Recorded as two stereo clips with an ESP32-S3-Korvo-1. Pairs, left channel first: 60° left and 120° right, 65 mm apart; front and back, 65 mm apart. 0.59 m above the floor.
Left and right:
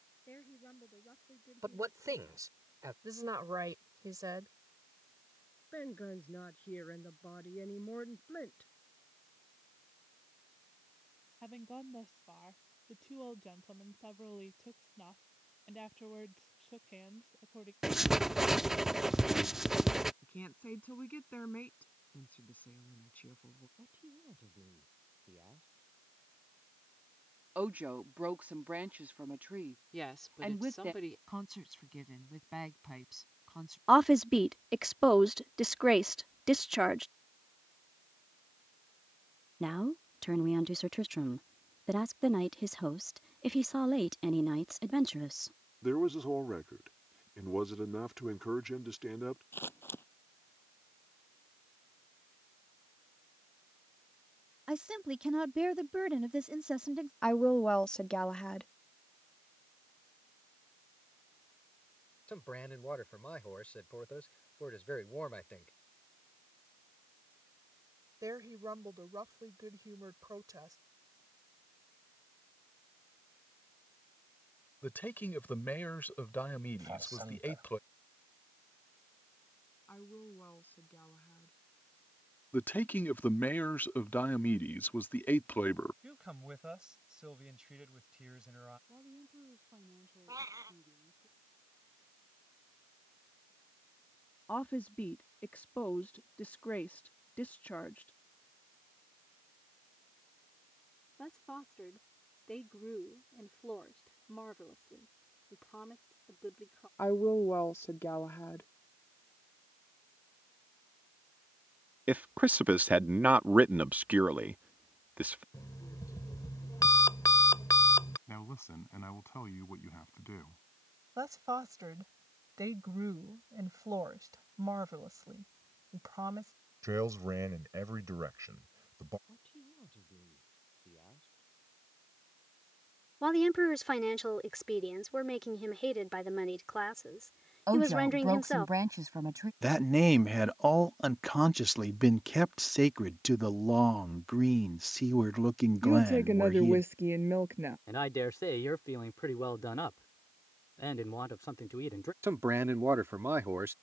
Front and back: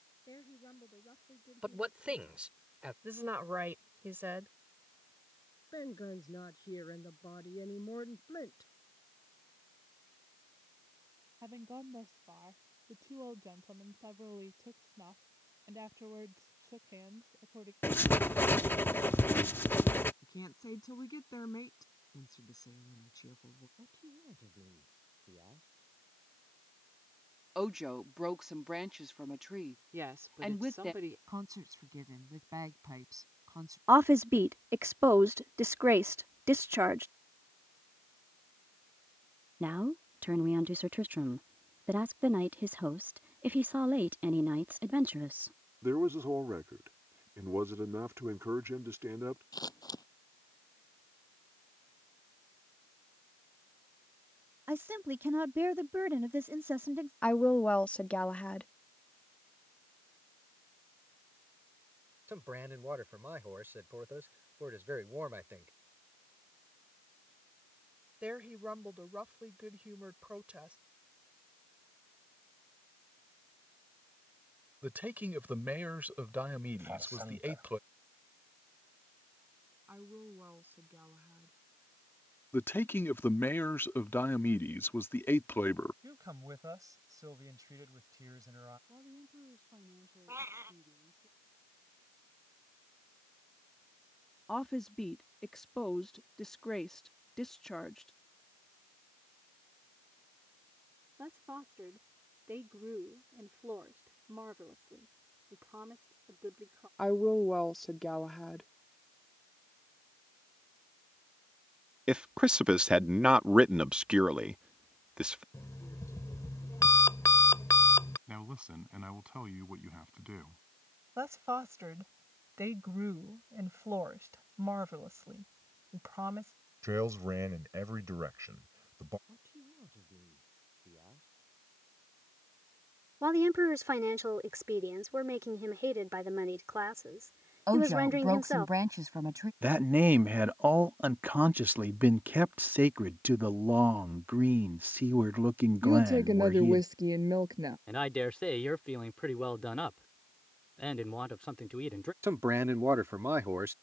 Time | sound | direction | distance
0.3 | a woman speaking | 5° left | ?
1.6 | a man speaking | 110° right | ?
3.0 | a woman speaking | 125° right | ?
5.7 | a woman speaking | 5° right | ?
11.4 | a woman speaking | 145° left | ?
17.8 | writing | 40° right | ?
20.2 | a woman speaking | 5° right | ?
23.8 | a man speaking | 175° left | ?
27.6 | a woman speaking | 105° right | ?
29.9 | a woman speaking | 145° left | ?
31.3 | a woman speaking | 155° left | ?
33.9 | a woman speaking | 160° left | ?
39.6 | a woman speaking | 155° left | ?
45.8 | a man speaking | 155° left | ?
49.5 | scissors | 5° left | ?
54.7 | a woman speaking | 175° left | ?
57.2 | a woman speaking | 10° left | ?
62.3 | a man speaking | 125° left | ?
68.2 | a woman speaking | 110° right | ?
74.8 | a man speaking | 120° left | ?
76.8 | a man speaking | 130° right | ?
79.9 | a woman speaking | 120° left | ?
82.5 | a man speaking | 20° left | ?
86.0 | a man speaking | 160° left | ?
88.9 | a woman speaking | 170° right | ?
90.3 | a cat meowing | 140° right | ?
94.5 | a woman speaking | 75° left | ?
101.2 | a woman speaking | 135° left | ?
107.0 | a woman speaking | 85° left | ?
112.1 | a man speaking | 125° right | ?
115.5 | an alarm clock | 35° left | ?
118.3 | a man speaking | 105° left | ?
121.2 | a woman speaking | 140° right | ?
126.8 | a man speaking | 145° right | ?
129.3 | a man speaking | 130° left | ?
133.2 | a woman speaking | 145° left | ?
137.7 | a woman speaking | 150° right | ?
139.6 | a man speaking | 150° left | ?
145.8 | a woman speaking | 170° right | ?
147.9 | a man speaking | 70° left | ?
152.2 | a man speaking | 150° right | ?